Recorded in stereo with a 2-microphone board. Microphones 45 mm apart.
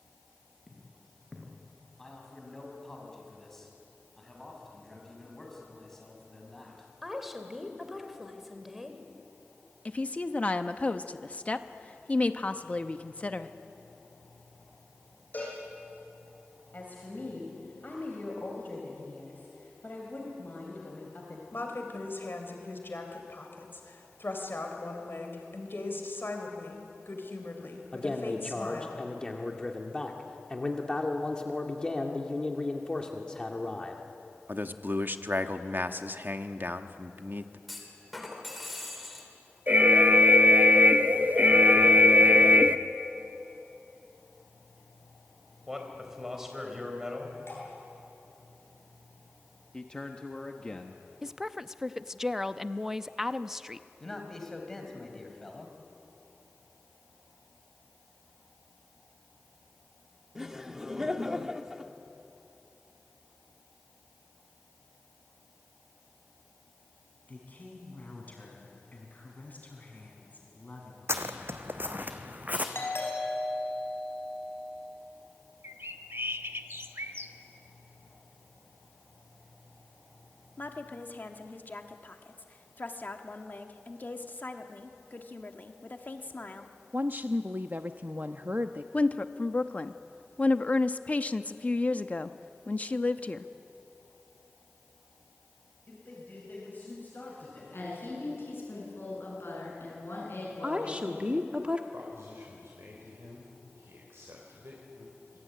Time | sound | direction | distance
0.7 | footsteps | centre (ahead or behind) | 6 m
2.0 | a man speaking | 10° left (ahead or behind) | 6.5 m
7.0 | a woman speaking | 5° right (ahead or behind) | 2.5 m
9.8 | a woman speaking | 30° left (ahead or behind) | 0.9 m
15.3 | a cowbell | 40° left (ahead or behind) | 7.5 m
16.7 | a woman speaking | 40° left (ahead or behind) | 3.5 m
21.5 | a woman speaking | 55° left (ahead or behind) | 3.5 m
27.9 | a man speaking | 20° left (ahead or behind) | 1.8 m
34.5 | a man speaking | 45° right (ahead or behind) | 1.1 m
37.7 | a clunk | centre (ahead or behind) | 3.5 m
39.7 | an alarm | 35° right (ahead or behind) | 0.9 m
45.7 | a man speaking | 10° right (ahead or behind) | 4 m
47.5 | dripping | 65° left (ahead or behind) | 10 m
49.7 | a man speaking | 20° left (ahead or behind) | 1.2 m
51.2 | a woman speaking | 10° right (ahead or behind) | 0.6 m
54.0 | a man speaking | 10° left (ahead or behind) | 3.5 m
60.4 | laughter | 10° right (ahead or behind) | 1.5 m
67.3 | a woman speaking | 35° left (ahead or behind) | 5.5 m
71.1 | footsteps | 65° right (ahead or behind) | 1.7 m
72.8 | a doorbell | 60° left (ahead or behind) | 6 m
75.6 | a bird | 65° right (ahead or behind) | 1.1 m
80.6 | a woman speaking | 40° left (ahead or behind) | 1.5 m
86.9 | a woman speaking | 45° right (ahead or behind) | 0.6 m
88.9 | a woman speaking | 30° left (ahead or behind) | 0.8 m
95.9 | a man speaking | 45° left (ahead or behind) | 5.5 m
97.7 | a woman speaking | 55° left (ahead or behind) | 9 m
100.6 | a woman speaking | 25° right (ahead or behind) | 1.3 m
101.9 | a man speaking | 70° right (ahead or behind) | 3.5 m